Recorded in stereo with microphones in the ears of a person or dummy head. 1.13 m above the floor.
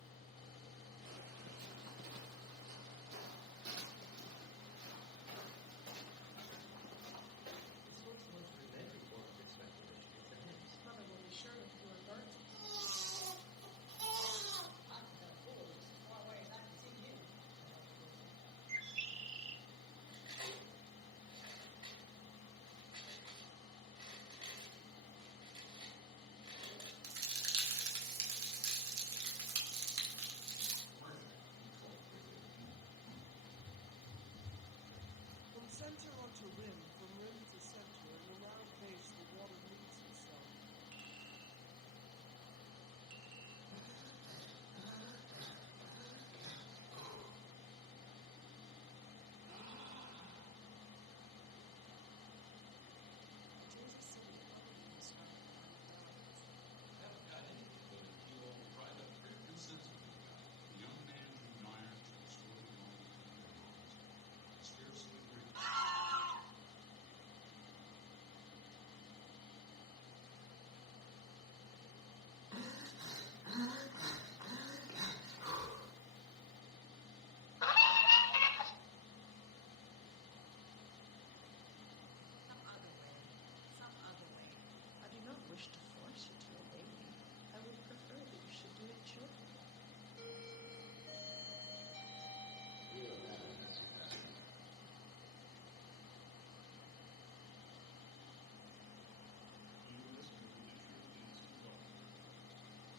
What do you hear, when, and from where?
1.0 s footsteps: 45° right (ahead or behind), 1.6 m
7.8 s a man speaking: 10° right (ahead or behind), 3 m
10.8 s a woman speaking: 10° left (ahead or behind), 2.5 m
12.5 s a baby crying: 65° right (ahead or behind), 3 m
14.9 s a man speaking: 20° right (ahead or behind), 3.5 m
18.7 s a bird: 35° right (ahead or behind), 0.6 m
20.1 s cutlery clinking: 30° right (ahead or behind), 2.5 m
27.0 s a crack: 85° right, 2.5 m
30.9 s a man speaking: 70° right (ahead or behind), 4 m
32.6 s a cupboard door: 50° right (ahead or behind), 4.5 m
35.5 s a woman speaking: 35° right (ahead or behind), 0.6 m
40.9 s a clink: 50° right (ahead or behind), 1.1 m
43.7 s breathing: 75° right (ahead or behind), 4 m
49.5 s a gasp: 35° right (ahead or behind), 0.9 m
53.6 s a woman speaking: 85° right, 0.9 m
56.9 s a man speaking: 50° right (ahead or behind), 4.5 m
59.5 s a man speaking: centre (ahead or behind), 3.5 m
65.5 s a scream: 75° right (ahead or behind), 1.3 m
72.5 s breathing: 20° right (ahead or behind), 2.5 m
77.6 s a scream: 25° left (ahead or behind), 0.7 m
82.5 s a woman speaking: 65° right (ahead or behind), 0.9 m
85.0 s a woman speaking: centre (ahead or behind), 0.9 m
90.2 s a doorbell: 5° right (ahead or behind), 3 m
94.1 s a gunshot: 80° right, 5 m
99.8 s a man speaking: 85° right, 5 m